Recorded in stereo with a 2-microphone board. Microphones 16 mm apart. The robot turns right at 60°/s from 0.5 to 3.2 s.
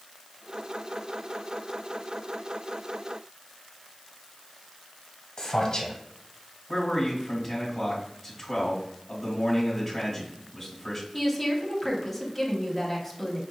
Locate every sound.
5.4 s a man speaking: 45° left (ahead or behind), 1.2 m
6.7 s a man speaking: 5° left (ahead or behind), 1.7 m
11.1 s a woman speaking: 5° right (ahead or behind), 1.0 m